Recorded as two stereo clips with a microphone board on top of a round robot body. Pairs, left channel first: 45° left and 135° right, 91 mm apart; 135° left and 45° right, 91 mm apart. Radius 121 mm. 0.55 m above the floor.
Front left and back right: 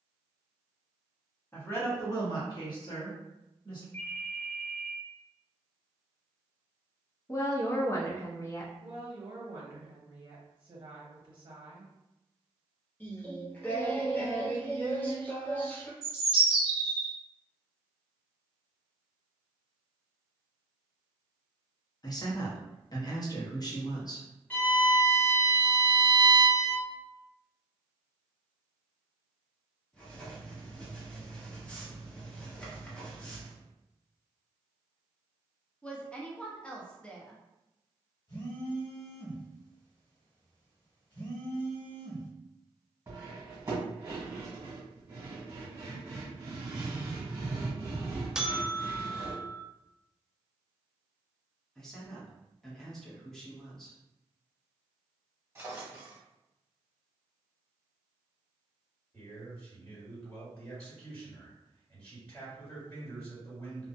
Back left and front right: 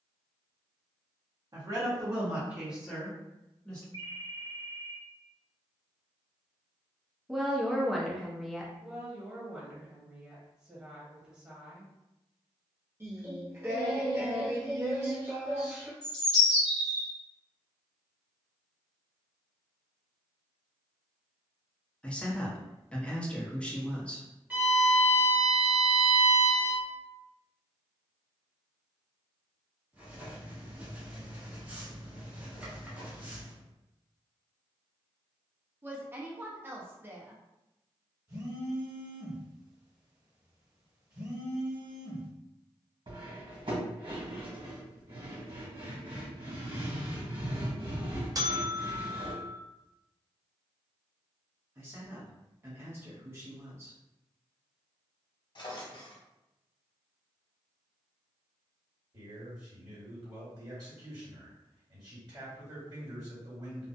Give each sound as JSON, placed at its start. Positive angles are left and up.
{"t": 1.5, "sound": "a woman speaking", "azimuth_deg": -15, "distance_m": 1.1}
{"t": 3.9, "sound": "a ringtone", "azimuth_deg": -20, "distance_m": 1.3}
{"t": 7.3, "sound": "a woman speaking", "azimuth_deg": 40, "distance_m": 0.7}
{"t": 8.8, "sound": "a woman speaking", "azimuth_deg": -120, "distance_m": 0.9}
{"t": 13.0, "sound": "singing", "azimuth_deg": -10, "distance_m": 1.1}
{"t": 16.0, "sound": "a bird", "azimuth_deg": 180, "distance_m": 0.5}
{"t": 22.0, "sound": "a man speaking", "azimuth_deg": 60, "distance_m": 0.8}
{"t": 24.5, "sound": "a violin", "azimuth_deg": 0, "distance_m": 1.4}
{"t": 29.9, "sound": "writing", "azimuth_deg": -15, "distance_m": 1.2}
{"t": 35.8, "sound": "a woman speaking", "azimuth_deg": -20, "distance_m": 0.6}
{"t": 38.3, "sound": "a phone buzzing", "azimuth_deg": 0, "distance_m": 1.1}
{"t": 43.1, "sound": "cutlery clinking", "azimuth_deg": -70, "distance_m": 1.4}
{"t": 48.4, "sound": "a buzzer", "azimuth_deg": -55, "distance_m": 0.6}
{"t": 51.8, "sound": "a man speaking", "azimuth_deg": -35, "distance_m": 1.2}
{"t": 55.5, "sound": "a drawer", "azimuth_deg": 160, "distance_m": 1.1}
{"t": 59.1, "sound": "a man speaking", "azimuth_deg": -10, "distance_m": 1.8}